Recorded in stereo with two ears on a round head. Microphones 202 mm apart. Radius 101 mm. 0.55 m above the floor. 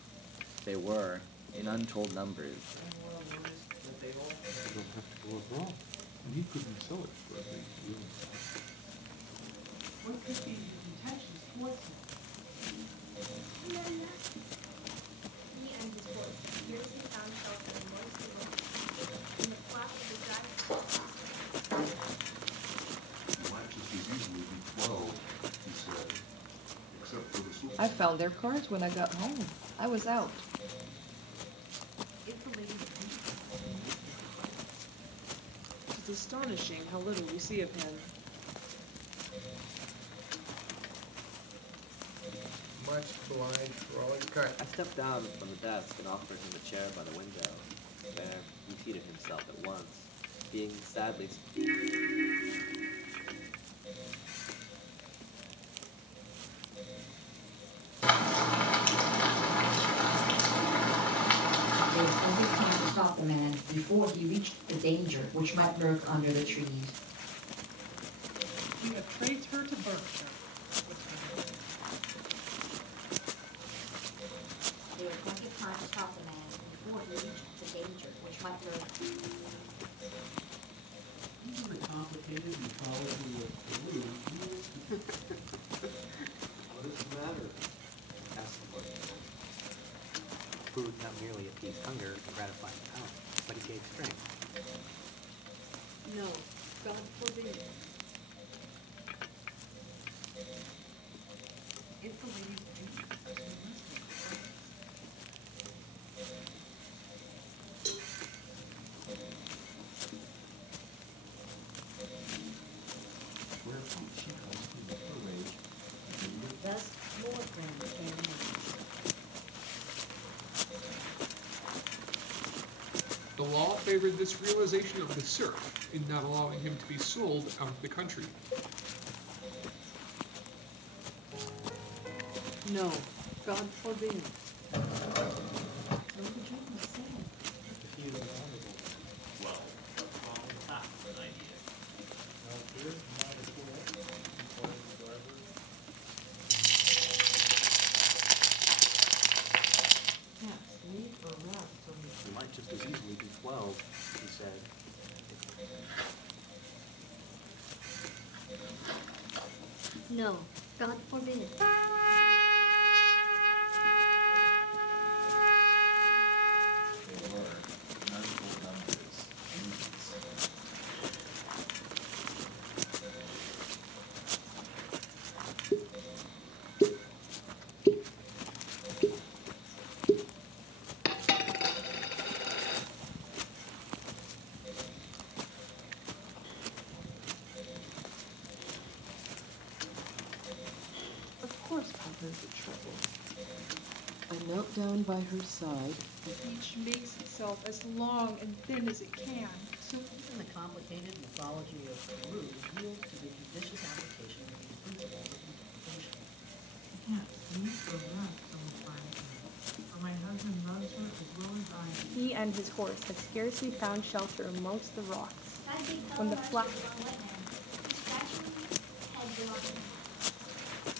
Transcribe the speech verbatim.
They were, in untold numbers. He couldn't sell it for a big deal. What could be his intentions towards him? He and his horse scarcely found shelter in moist road in the flap of the giant. Watches could easily be twelve, he said, except for the swoop. I found their cards when I got home. I was out. If the lady It's astonishing how little we see of him. Much obliged for all your cards. I stepped down from the desk and offered him a chair by the window. There, he seated himself at once, being sadly... There was plenty of time to stop the man before he reached the danger which might lurk under the trees. We have traced her to Berkshire. There was plenty of time to stop the man before he reached the danger which might lurk. Even the complicated mythology of Peru yields. What is the matter? Asked the Portugal. Food not merely appeased hunger and gratified the palate, but it gave strength. No, God forbid. If the lady's duty is listening to words. Whereupon she caused him with her rage, and they would. Thus more friends came among us. The law favored this realization of the serf in not allowing him to be sold out of the country. No, God forbid. So the Jew was saying. If he is an honorable man. Well, what's wrong with that for an idea? Now here, minor poet, inquired the driver. Yes, leave or rest till he... He might just as easily be twelve, he said. No, God forbid. They were, in untold numbers, infants. Of course, Papa's in trouble. I knelt down by her side. Each makes itself as long and thin as it can. So even the complicated mythology of Peru yields to the judicious application of these principles of interpretation. I can't sleep or rest till he finds her, for my husband loves her as well as I do. He and his horse had scarcely found shelter amongst the rocks. That big color when the flap... one white man. He's scratching his head belonging.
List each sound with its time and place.
0.7 s a man speaking: 10° right (ahead or behind), 0.7 m
2.7 s a man speaking: 50° right (ahead or behind), 7.5 m
4.7 s a man speaking: 30° left (ahead or behind), 1.1 m
10.0 s a woman speaking: 65° right (ahead or behind), 3 m
13.6 s a child speaking: 35° right (ahead or behind), 1.1 m
15.5 s a woman speaking: 55° right (ahead or behind), 2.5 m
20.6 s a thud: 10° left (ahead or behind), 4 m
23.4 s a man speaking: 45° right (ahead or behind), 3.5 m
27.8 s a woman speaking: 20° right (ahead or behind), 0.7 m
32.2 s a woman speaking: 40° right (ahead or behind), 5 m
35.9 s a woman speaking: 40° right (ahead or behind), 1.1 m
42.8 s a man speaking: 60° right (ahead or behind), 2.5 m
44.6 s a man speaking: 30° left (ahead or behind), 0.9 m
51.5 s a ringtone: 10° right (ahead or behind), 3.5 m
58.0 s frying: 5° left (ahead or behind), 2 m
61.9 s a woman speaking: 55° right (ahead or behind), 8 m
68.8 s a woman speaking: 35° right (ahead or behind), 1.5 m
75.0 s a woman speaking: 25° right (ahead or behind), 5.5 m
79.0 s a ringtone: 65° right (ahead or behind), 8.5 m
81.4 s a man speaking: 70° right (ahead or behind), 3 m
84.9 s laughter: 40° left (ahead or behind), 1.1 m
86.7 s a man speaking: 5° left (ahead or behind), 5.5 m
90.8 s a man speaking: 10° right (ahead or behind), 1.0 m
96.1 s a woman speaking: 40° right (ahead or behind), 1.7 m
102.0 s a woman speaking: 45° right (ahead or behind), 3 m
107.8 s a cowbell: 35° right (ahead or behind), 2 m
113.6 s a man speaking: 20° right (ahead or behind), 3.5 m
116.6 s a woman speaking: 25° right (ahead or behind), 1.7 m
123.4 s a man speaking: 45° right (ahead or behind), 1.3 m
128.5 s a cowbell: 20° left (ahead or behind), 1.8 m
131.3 s a piano: centre (ahead or behind), 2 m
132.6 s a woman speaking: centre (ahead or behind), 1.2 m
134.7 s a drawer: 25° left (ahead or behind), 1.1 m
136.1 s a woman speaking: 70° right (ahead or behind), 6.5 m
137.8 s a man speaking: 25° left (ahead or behind), 3 m
139.4 s a man speaking: 40° right (ahead or behind), 5 m
142.4 s a man speaking: 5° right (ahead or behind), 3 m
144.4 s a crack: 25° left (ahead or behind), 1.7 m
146.5 s frying: 35° right (ahead or behind), 0.5 m
150.3 s a woman speaking: 15° right (ahead or behind), 5 m
152.2 s a man speaking: 20° left (ahead or behind), 1.3 m
155.5 s tearing paper: 70° right (ahead or behind), 8.5 m
160.1 s a woman speaking: 50° left (ahead or behind), 1.0 m
161.6 s a trumpet: 40° right (ahead or behind), 0.9 m
167.1 s a man speaking: 5° right (ahead or behind), 3.5 m
170.9 s breathing: 60° right (ahead or behind), 4 m
175.7 s a pop: 15° left (ahead or behind), 1.1 m
181.1 s a dropped coin: 50° left (ahead or behind), 1.7 m
186.4 s breathing: 20° left (ahead or behind), 3 m
191.4 s a woman speaking: 10° left (ahead or behind), 2.0 m
194.3 s a woman speaking: 20° right (ahead or behind), 0.8 m
196.4 s a woman speaking: 30° left (ahead or behind), 1.3 m
200.1 s a man speaking: 5° right (ahead or behind), 3 m
206.9 s a woman speaking: 70° right (ahead or behind), 8 m
212.2 s a woman speaking: 10° left (ahead or behind), 0.6 m
215.6 s a woman speaking: 25° right (ahead or behind), 6 m